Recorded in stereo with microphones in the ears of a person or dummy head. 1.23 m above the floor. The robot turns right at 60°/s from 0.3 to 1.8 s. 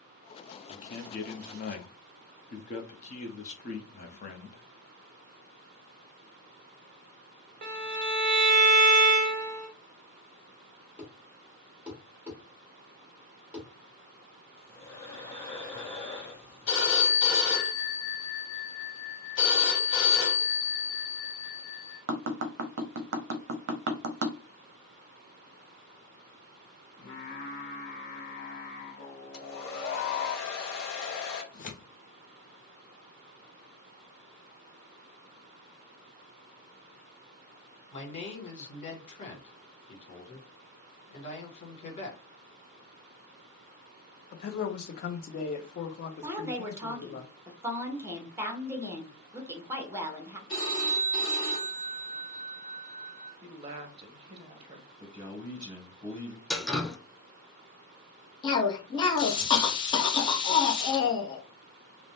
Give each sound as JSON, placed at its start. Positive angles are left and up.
{"t": 0.7, "sound": "a man speaking", "azimuth_deg": 65, "distance_m": 0.7}
{"t": 7.6, "sound": "a violin", "side_deg": -55, "distance_m": 0.5}
{"t": 11.0, "sound": "a thud", "side_deg": 0, "distance_m": 1.0}
{"t": 14.6, "sound": "breathing", "side_deg": 10, "distance_m": 0.9}
{"t": 16.7, "sound": "a phone ringing", "side_deg": 65, "distance_m": 1.2}
{"t": 22.1, "sound": "tapping", "side_deg": -60, "distance_m": 0.5}
{"t": 27.0, "sound": "singing", "side_deg": 45, "distance_m": 1.0}
{"t": 29.3, "sound": "a hair dryer", "side_deg": 50, "distance_m": 1.0}
{"t": 31.5, "sound": "tearing paper", "side_deg": 35, "distance_m": 0.6}
{"t": 37.9, "sound": "a man speaking", "side_deg": 45, "distance_m": 1.4}
{"t": 44.3, "sound": "a man speaking", "side_deg": 50, "distance_m": 0.7}
{"t": 46.2, "sound": "a woman speaking", "side_deg": -10, "distance_m": 0.8}
{"t": 50.5, "sound": "a phone ringing", "side_deg": 25, "distance_m": 0.8}
{"t": 53.4, "sound": "a woman speaking", "side_deg": -30, "distance_m": 0.8}
{"t": 55.0, "sound": "a man speaking", "side_deg": -25, "distance_m": 1.1}
{"t": 56.5, "sound": "dripping", "side_deg": 5, "distance_m": 0.5}
{"t": 58.4, "sound": "a cough", "side_deg": 30, "distance_m": 0.8}